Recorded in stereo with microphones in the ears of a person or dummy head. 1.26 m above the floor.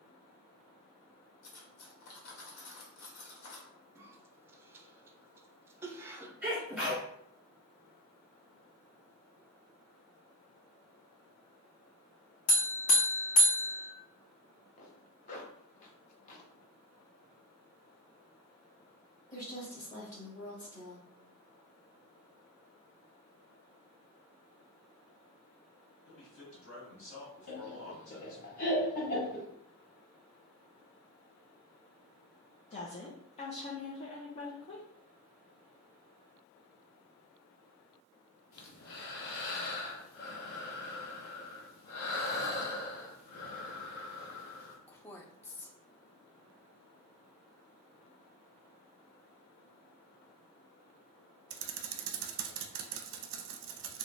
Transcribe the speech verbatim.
There's justice left in the world still. He'll be fit to drive himself before long, says. Does it? Ask how you anybody quick.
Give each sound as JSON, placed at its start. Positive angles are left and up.
{"t": 1.4, "sound": "cutlery clinking", "side_deg": 75, "distance_m": 1.1}
{"t": 4.0, "sound": "a cough", "side_deg": -15, "distance_m": 0.6}
{"t": 6.4, "sound": "a sneeze", "side_deg": -5, "distance_m": 1.4}
{"t": 12.5, "sound": "a buzzer", "side_deg": 40, "distance_m": 0.5}
{"t": 14.8, "sound": "a zipper", "side_deg": 40, "distance_m": 0.9}
{"t": 19.3, "sound": "a woman speaking", "side_deg": 20, "distance_m": 1.5}
{"t": 26.1, "sound": "a man speaking", "side_deg": 60, "distance_m": 1.6}
{"t": 27.5, "sound": "laughter", "side_deg": 55, "distance_m": 1.9}
{"t": 32.7, "sound": "a woman speaking", "side_deg": 30, "distance_m": 0.6}
{"t": 38.5, "sound": "breathing", "side_deg": 55, "distance_m": 0.7}
{"t": 44.9, "sound": "a woman speaking", "side_deg": 15, "distance_m": 0.5}
{"t": 51.5, "sound": "typing on a keyboard", "side_deg": -80, "distance_m": 0.6}